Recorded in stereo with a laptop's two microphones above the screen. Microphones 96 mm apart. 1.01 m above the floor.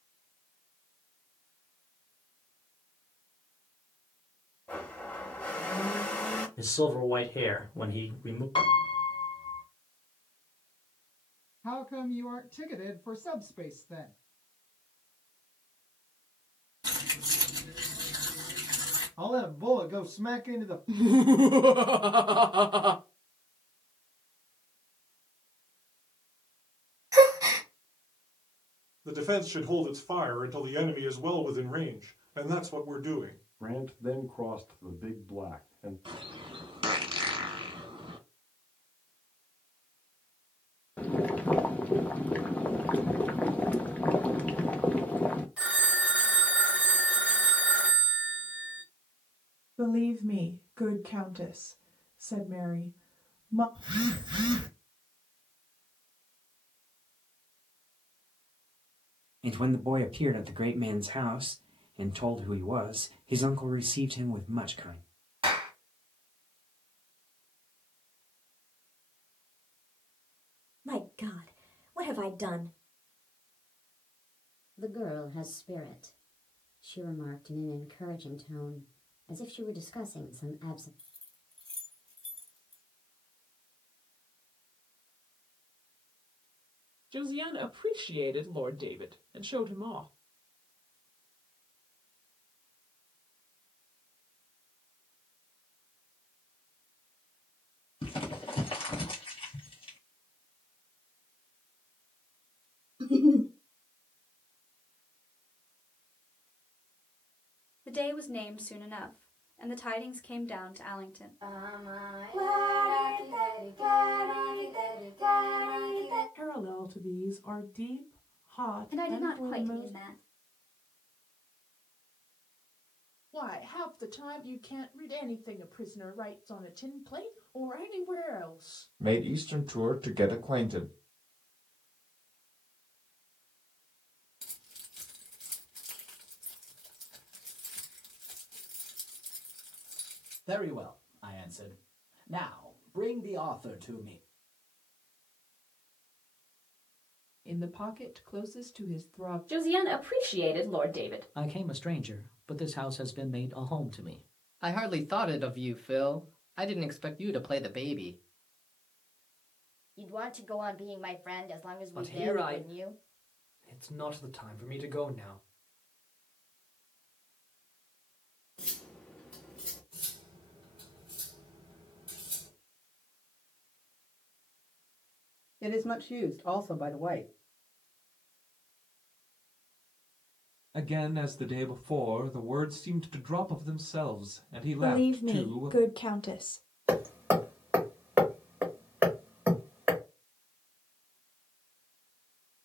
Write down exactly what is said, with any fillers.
His silver white hair when he removed it. How come you aren't ticketed for subspace then? I'll let a bullet go smack into the... The defense should hold its fire until the enemy is well within range, and that's what we're doing. Grant then crossed the big black and... Believe me, good Countess, said Mary. Ma And when the boy appeared at the great man's house and told who he was, his uncle received him with much kindness. My God, what have I done? The girl has spirit, she remarked in an encouraging tone, as if she were discussing some absent... Josiana appreciated Lord David and showed him off. The day was named soon enough, and the tidings came down to Allington. Parallel to these are deep, hot, and I did not quite mean that. Why, half the time you can't read anything a prisoner writes on a tin plate or anywhere else. Made Eastern tour to get acquainted. Very well, I answered. Now, bring the author to me. In the pocket closest to his throb... Josiana appreciated Lord David. I came a stranger, but this house has been made a home to me. I hardly thought it of you, Phil. I didn't expect you to play the baby. You'd want to go on being my friend as long as we live, I... wouldn't you? It's not the time for me to go now. It is much used also by the white. Again, as the day before, the words seemed to drop of themselves, and he laughed too. Believe me, good Countess.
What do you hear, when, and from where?
4.7 s a blender: 15° left (ahead or behind), 0.8 m
6.6 s a man speaking: 30° left (ahead or behind), 0.8 m
8.6 s a piano: 55° left (ahead or behind), 1.0 m
11.6 s a woman speaking: 10° left (ahead or behind), 1.4 m
16.8 s keys jangling: 45° right (ahead or behind), 1.1 m
19.2 s a man speaking: 25° right (ahead or behind), 1.3 m
20.9 s laughter: 50° right (ahead or behind), 0.5 m
27.1 s a gasp: 35° right (ahead or behind), 0.5 m
29.1 s a man speaking: 40° right (ahead or behind), 0.8 m
33.6 s a man speaking: 15° right (ahead or behind), 0.8 m
36.0 s a bird: 60° right (ahead or behind), 1.4 m
41.0 s boiling: 15° left (ahead or behind), 0.5 m
45.6 s a phone ringing: 10° right (ahead or behind), 0.6 m
49.8 s a woman speaking: 20° right (ahead or behind), 0.6 m
53.8 s a phone buzzing: 55° right (ahead or behind), 1.3 m
59.4 s a man speaking: 65° right (ahead or behind), 0.7 m
65.4 s a clap: 65° right (ahead or behind), 1.3 m
70.8 s a woman speaking: 25° right (ahead or behind), 0.9 m
74.8 s a woman speaking: 50° left (ahead or behind), 1.0 m
81.0 s keys jangling: 70° right (ahead or behind), 1.3 m
87.1 s a woman speaking: 55° right (ahead or behind), 0.5 m
98.0 s crumpling: 65° left (ahead or behind), 1.0 m
103.0 s a giggle: 70° right (ahead or behind), 1.3 m
107.9 s a woman speaking: 15° left (ahead or behind), 0.9 m
111.4 s singing: 55° right (ahead or behind), 1.3 m
116.3 s a woman speaking: 15° left (ahead or behind), 1.2 m
118.9 s a woman speaking: 30° left (ahead or behind), 0.8 m
123.3 s a woman speaking: 45° left (ahead or behind), 0.8 m
129.0 s a man speaking: 60° right (ahead or behind), 1.3 m
134.4 s keys jangling: 5° right (ahead or behind), 0.8 m
140.5 s a man speaking: 60° right (ahead or behind), 0.7 m
147.4 s a woman speaking: centre (ahead or behind), 0.7 m
149.5 s a woman speaking: 20° right (ahead or behind), 0.7 m
151.3 s a man speaking: 5° left (ahead or behind), 0.6 m
154.6 s a man speaking: 5° right (ahead or behind), 0.6 m
160.0 s a woman speaking: 10° right (ahead or behind), 0.5 m
161.9 s a man speaking: 15° left (ahead or behind), 0.9 m
168.6 s cutlery clinking: 10° left (ahead or behind), 0.6 m
169.9 s cutlery clinking: 60° right (ahead or behind), 1.2 m
175.6 s a woman speaking: 25° left (ahead or behind), 0.6 m
180.7 s a man speaking: 65° right (ahead or behind), 1.3 m
184.8 s a woman speaking: 60° left (ahead or behind), 0.5 m
186.9 s hammering: 20° right (ahead or behind), 0.9 m